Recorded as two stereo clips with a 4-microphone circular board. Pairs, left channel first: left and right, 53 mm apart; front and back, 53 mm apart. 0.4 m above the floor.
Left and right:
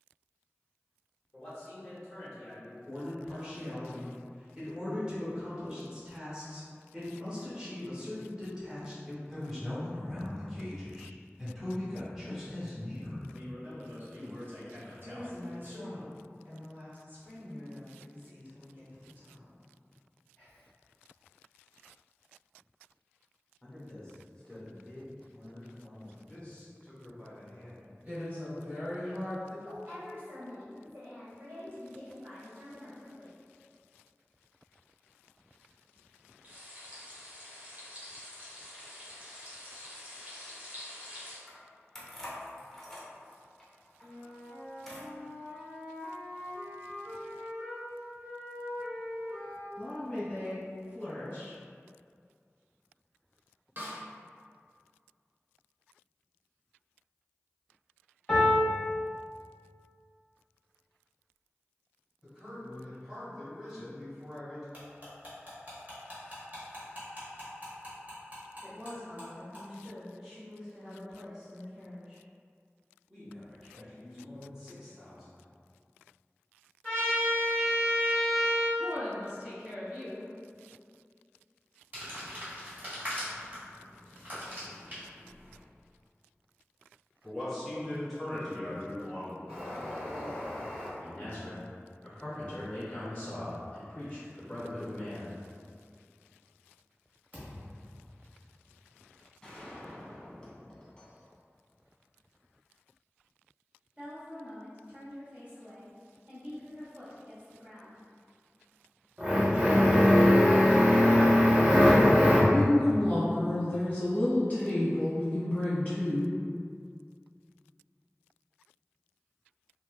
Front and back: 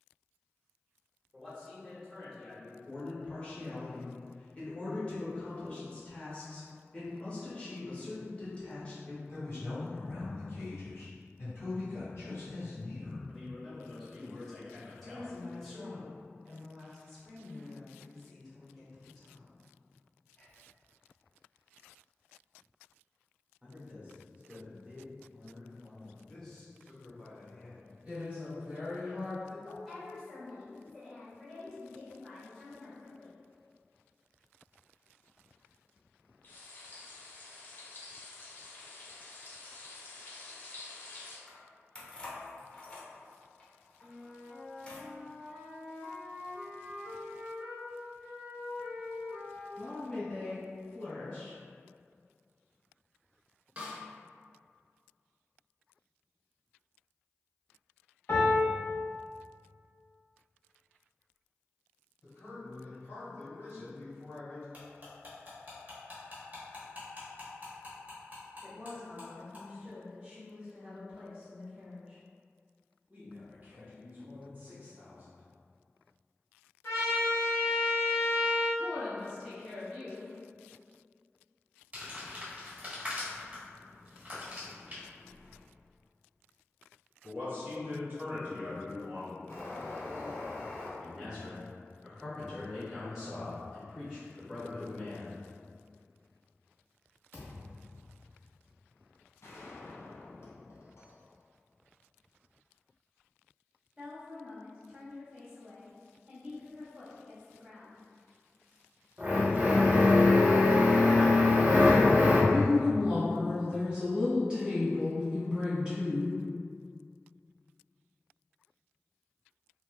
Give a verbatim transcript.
For what seemed an eternity, I rewarded partiality. In order to accomplish its tasks, it must achieve a certain detached... There was no one around the cages, and Toby got just as near. Do you remember those few words I cannot tell? Yes, I'm sure. And we'll have to spring you in our seat till we get to the top. Under this stood a big, learned woman. This took her by the hand. It is a very hard thing. Oh, ever so many, said Anne, forgetting to dignify the uncomfortably. Long may they flourish. The curtain had hardly risen before I went. It was, however, understood that she was to have a place in the carriage. We never tried to use more than six thousand. Morton must take care of you. For what seemed an eternity, I drew on. In Nazareth, a carpenter laid down the saw and preached the brotherhood of man. Bella for a moment turned her face away and beat with her foot against the ground. No longer, there's a little table we can bring to.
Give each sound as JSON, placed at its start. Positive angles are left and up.
{"t": 1.3, "sound": "a man speaking", "azimuth_deg": 50, "distance_m": 1.3}
{"t": 2.9, "sound": "a man speaking", "azimuth_deg": -35, "distance_m": 1.0}
{"t": 9.3, "sound": "a man speaking", "azimuth_deg": -5, "distance_m": 1.8}
{"t": 13.3, "sound": "a man speaking", "azimuth_deg": -80, "distance_m": 1.2}
{"t": 15.0, "sound": "a woman speaking", "azimuth_deg": -85, "distance_m": 1.3}
{"t": 20.4, "sound": "whispering", "azimuth_deg": 45, "distance_m": 1.8}
{"t": 23.6, "sound": "a man speaking", "azimuth_deg": 150, "distance_m": 0.8}
{"t": 26.2, "sound": "a man speaking", "azimuth_deg": 65, "distance_m": 0.9}
{"t": 28.1, "sound": "a woman speaking", "azimuth_deg": -125, "distance_m": 1.5}
{"t": 29.6, "sound": "a woman speaking", "azimuth_deg": -95, "distance_m": 1.5}
{"t": 36.4, "sound": "frying", "azimuth_deg": -35, "distance_m": 0.8}
{"t": 41.5, "sound": "keys jangling", "azimuth_deg": 20, "distance_m": 0.6}
{"t": 44.0, "sound": "a flute", "azimuth_deg": -115, "distance_m": 1.0}
{"t": 49.8, "sound": "a woman speaking", "azimuth_deg": 40, "distance_m": 1.8}
{"t": 53.8, "sound": "a snare drum", "azimuth_deg": -120, "distance_m": 0.6}
{"t": 58.3, "sound": "a piano", "azimuth_deg": 15, "distance_m": 1.0}
{"t": 62.2, "sound": "a man speaking", "azimuth_deg": 5, "distance_m": 1.9}
{"t": 64.7, "sound": "cutlery clinking", "azimuth_deg": -135, "distance_m": 1.0}
{"t": 68.6, "sound": "a woman speaking", "azimuth_deg": -145, "distance_m": 0.9}
{"t": 73.1, "sound": "a man speaking", "azimuth_deg": -160, "distance_m": 1.0}
{"t": 76.8, "sound": "a trumpet", "azimuth_deg": 15, "distance_m": 1.1}
{"t": 78.8, "sound": "a woman speaking", "azimuth_deg": -55, "distance_m": 1.4}
{"t": 81.9, "sound": "crumpling", "azimuth_deg": -130, "distance_m": 1.5}
{"t": 87.2, "sound": "a man speaking", "azimuth_deg": 180, "distance_m": 1.4}
{"t": 89.5, "sound": "a bird", "azimuth_deg": 10, "distance_m": 2.0}
{"t": 91.0, "sound": "a man speaking", "azimuth_deg": 100, "distance_m": 1.0}
{"t": 97.3, "sound": "a thud", "azimuth_deg": -135, "distance_m": 0.9}
{"t": 99.4, "sound": "a gunshot", "azimuth_deg": 15, "distance_m": 0.7}
{"t": 104.0, "sound": "a woman speaking", "azimuth_deg": -125, "distance_m": 1.3}
{"t": 109.2, "sound": "a drill", "azimuth_deg": -145, "distance_m": 0.7}
{"t": 112.5, "sound": "a woman speaking", "azimuth_deg": 120, "distance_m": 1.3}